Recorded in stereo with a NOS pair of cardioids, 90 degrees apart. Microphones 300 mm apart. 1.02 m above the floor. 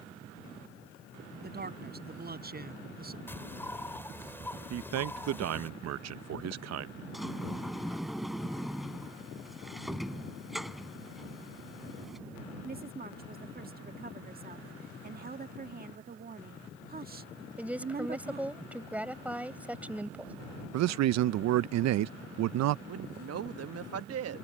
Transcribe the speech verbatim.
The darkness, the bloodshed. The... He thanked the diamond merchant for his kindness. Missus March was the first to recover herself and held up her hand with a warning. Hush. It is permissible to gratify such an impulse. For this reason, the word innate would not... Wouldn't know them if I did.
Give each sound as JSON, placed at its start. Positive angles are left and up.
{"t": 1.4, "sound": "a man speaking", "azimuth_deg": -30}
{"t": 3.3, "sound": "a bird", "azimuth_deg": 5}
{"t": 4.7, "sound": "a man speaking", "azimuth_deg": -60}
{"t": 7.1, "sound": "a sliding door", "azimuth_deg": 0}
{"t": 12.6, "sound": "a woman speaking", "azimuth_deg": -30}
{"t": 17.6, "sound": "a woman speaking", "azimuth_deg": -5}
{"t": 20.7, "sound": "a man speaking", "azimuth_deg": -65}
{"t": 22.9, "sound": "a woman speaking", "azimuth_deg": -55}